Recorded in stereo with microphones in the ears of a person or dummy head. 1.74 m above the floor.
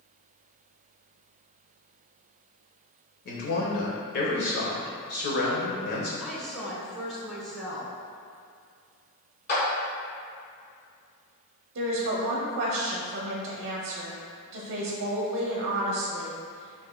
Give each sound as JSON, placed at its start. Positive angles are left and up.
{"t": 3.2, "sound": "a man speaking", "side_deg": 60, "distance_m": 0.9}
{"t": 6.2, "sound": "a woman speaking", "side_deg": 0, "distance_m": 1.0}
{"t": 9.5, "sound": "a clap", "side_deg": 45, "distance_m": 1.8}
{"t": 11.8, "sound": "a woman speaking", "side_deg": -60, "distance_m": 0.6}